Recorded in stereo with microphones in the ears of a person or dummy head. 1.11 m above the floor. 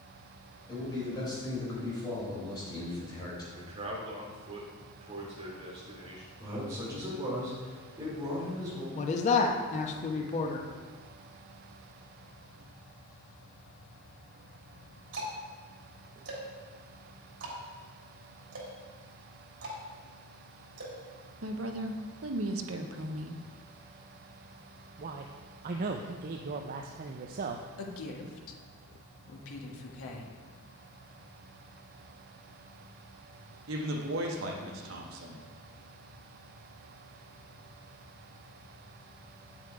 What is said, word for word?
It would be the best thing that could befall a lost infant heart. They traveled on foot towards their destination. Well, such as it was, it brought him his home. What is that? Asked the reporter. My brother, lend me a spare pony. Why, I know you gave your last penny yourself. A gift, repeated Fouquet. Even the boys like Miss Thompson.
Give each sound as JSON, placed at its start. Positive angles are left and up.
{"t": 0.7, "sound": "a man speaking", "side_deg": 20, "distance_m": 4.0}
{"t": 3.5, "sound": "a man speaking", "side_deg": -35, "distance_m": 2.5}
{"t": 6.4, "sound": "a man speaking", "side_deg": -25, "distance_m": 4.0}
{"t": 8.9, "sound": "a man speaking", "side_deg": 35, "distance_m": 1.1}
{"t": 15.1, "sound": "ticking", "side_deg": -80, "distance_m": 3.5}
{"t": 21.4, "sound": "a woman speaking", "side_deg": -75, "distance_m": 1.0}
{"t": 25.0, "sound": "a man speaking", "side_deg": -45, "distance_m": 0.6}
{"t": 27.8, "sound": "a woman speaking", "side_deg": 75, "distance_m": 1.4}
{"t": 33.7, "sound": "a woman speaking", "side_deg": -80, "distance_m": 1.4}